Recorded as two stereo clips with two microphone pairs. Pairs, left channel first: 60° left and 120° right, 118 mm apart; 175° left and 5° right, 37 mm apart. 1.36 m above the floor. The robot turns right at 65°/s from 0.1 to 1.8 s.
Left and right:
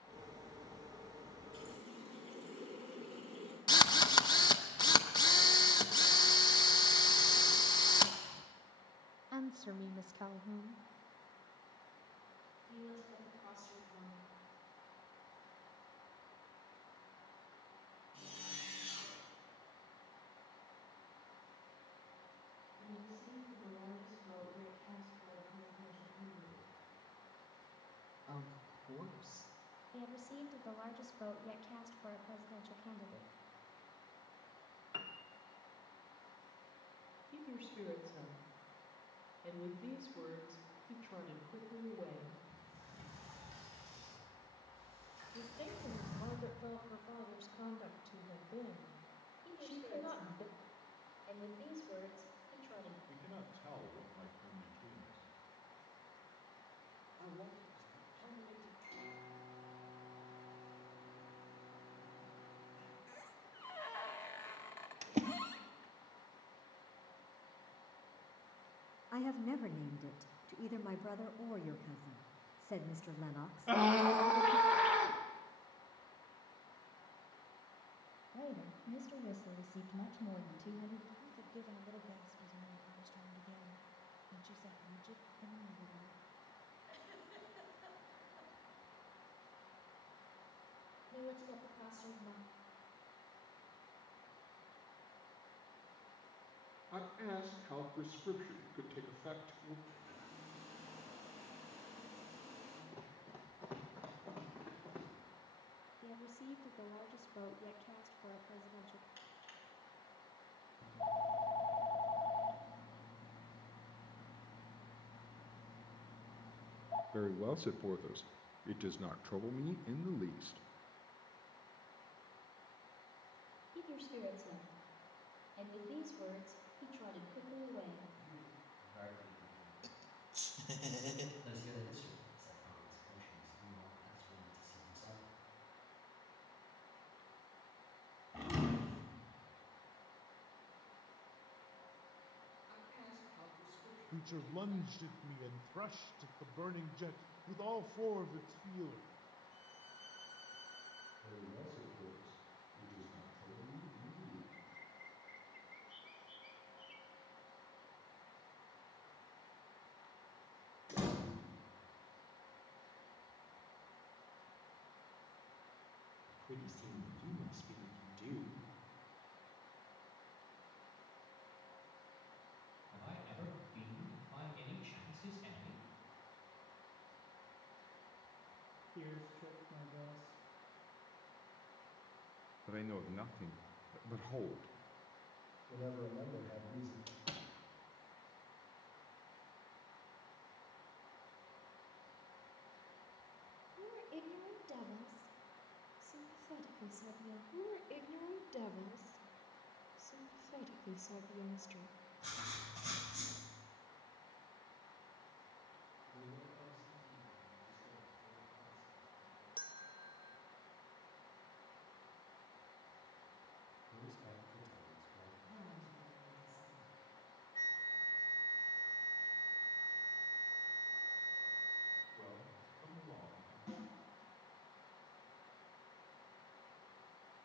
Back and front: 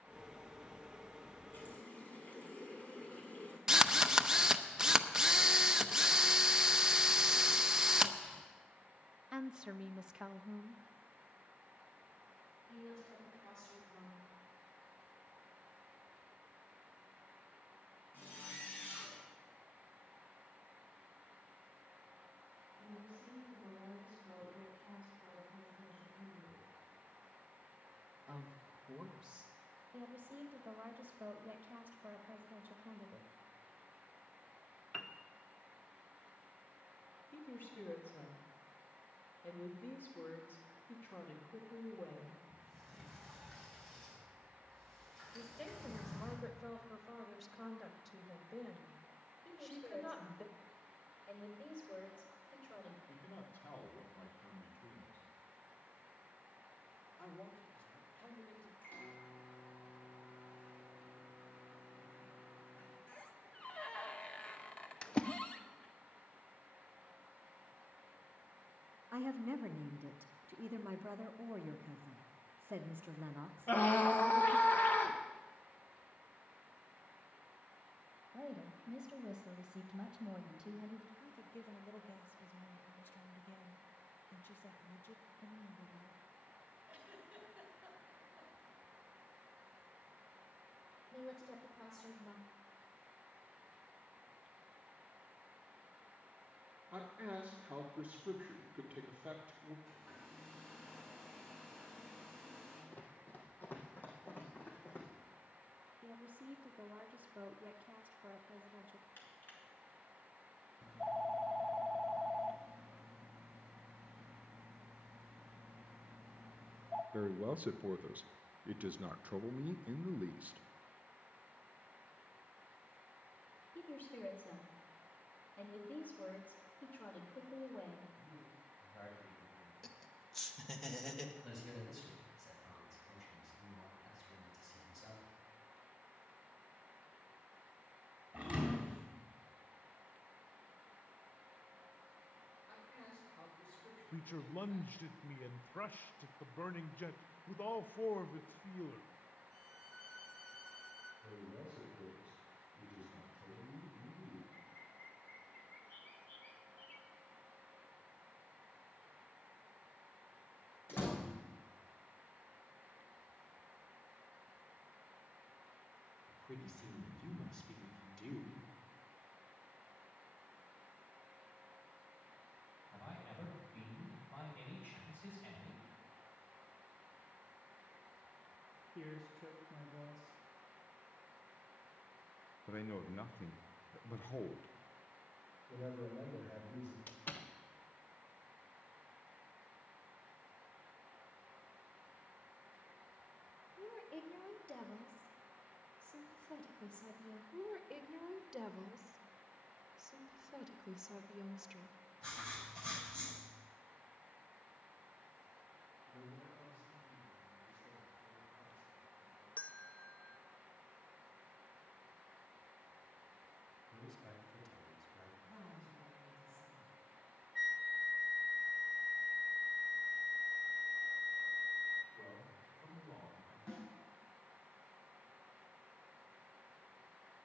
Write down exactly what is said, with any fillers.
Answer me, Miss Calhoun. He lived in foster home. In the vicinity of the largest boat where transport of residential injuries. Of course. He had received the largest vote yet cast for a presidential candidate. Keep your spirits up. And with these words, he trotted quickly away. Mistaken as Margaret felt her father's conduct to have been, she could not be- And with these words, he trotted. We cannot tell what might come between us. I want him to be terminated. I have never named it to either my brother or your cousin, said Mister Lennox. Later, Mister Whistler received much more than two hundred... Ruth had given a little gasp as Mary overstrained again. Then she sat rigid and immovable. They lifted up the prostrate mother. I asked how prescription could take effect. He had received the largest vote yet cast for a presidential. Very well, said Porthos. It does not trouble me in the least. Keep your spirits up. And with these words, he trotted quickly away. Let's get it this way, said Hans, approaching Mister Enoch as ready to seat himself. The creature lunged at me and thrashed at the burning jet with all four of its feelers. Very well, said Porthos. It does not trouble me in the least. A pretty scene you must be making, do. Have I ever been, by any chance, his enemy? Tears choked my voice. But I know of nothing. But hold. Whenever another had reason. Poor ignorant devils. Sympathetically sighed the young. Poor ignorant devils. Sympathetically sighed the youngster. There were elves indeed who deserved their custom of death. The respectable Toads cried, "Cows will wait and see." Well, come along.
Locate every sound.
1.5 s a running tap: 160° right, 2.5 m; by 3.6 s 145° right, 2.5 m
3.7 s a drill: 65° left, 0.6 m
9.3 s a woman speaking: 70° right, 0.5 m
12.7 s a woman speaking: 110° right, 9.5 m
18.1 s a zipper: 160° right, 6.5 m
22.8 s a woman speaking: 55° right, 4.5 m
28.3 s a woman speaking: 75° right, 1.1 m
29.9 s a woman speaking: 30° right, 1.5 m
34.9 s a piano: 115° right, 0.9 m
37.3 s a woman speaking: 160° left, 2.5 m
42.5 s a sliding door: 100° right, 5 m
45.3 s a woman speaking: 95° left, 1.7 m
49.5 s a woman speaking: 140° left, 4.5 m
53.1 s a man speaking: 165° left, 2.5 m
57.2 s a man speaking: 135° right, 2.5 m
58.8 s a microwave: 140° right, 4 m
63.1 s a squeak: 125° left, 1.0 m
65.0 s a splash: 125° right, 0.5 m
69.1 s a woman speaking: 10° right, 0.7 m
73.7 s a scream: 160° left, 2.0 m
78.3 s a woman speaking: 70° left, 1.2 m
81.2 s a woman speaking: 175° right, 1.3 m
86.9 s a giggle: 55° right, 3 m
91.1 s a woman speaking: 100° left, 1.6 m
96.9 s a man speaking: 45° right, 1.3 m
99.9 s a hair dryer: 105° right, 9 m
102.9 s running footsteps: 170° left, 2.5 m; by 105.1 s 165° left, 4.5 m
106.0 s a woman speaking: 30° left, 0.7 m
109.2 s crushing: 170° left, 3 m
110.8 s a phone ringing: 95° left, 0.8 m
117.1 s a man speaking: 45° right, 0.6 m
123.8 s a woman speaking: 155° right, 3 m
128.2 s a man speaking: 175° left, 7.5 m
129.8 s laughter: 100° right, 1.5 m
131.4 s a man speaking: 90° right, 6 m
138.3 s a thud: 60° right, 4.5 m
142.7 s a man speaking: 125° right, 6.5 m
144.1 s a man speaking: 165° right, 0.6 m
149.5 s a violin: 110° right, 1.4 m
151.2 s a man speaking: 65° right, 5.5 m
154.5 s a bird: 155° left, 1.6 m
160.9 s a door slam: 170° left, 6.5 m
166.3 s a woman speaking: 110° right, 3 m
172.9 s a man speaking: 170° right, 7 m
178.9 s a man speaking: 95° right, 1.4 m
182.7 s a man speaking: 165° left, 0.7 m
185.7 s a man speaking: 150° left, 4.5 m
187.1 s a door slam: 155° right, 1.0 m
193.8 s a woman speaking: 130° right, 1.8 m
197.5 s a woman speaking: 75° left, 1.0 m
202.2 s writing: 120° right, 7.5 m
206.1 s a man speaking: 170° left, 3.5 m
209.6 s a bell: 155° right, 0.5 m
213.9 s a man speaking: 110° left, 3 m
215.4 s a woman speaking: 115° right, 8.5 m
217.6 s a flute: 95° left, 1.1 m
222.1 s a man speaking: 155° left, 5 m
223.7 s a snare drum: 115° right, 8 m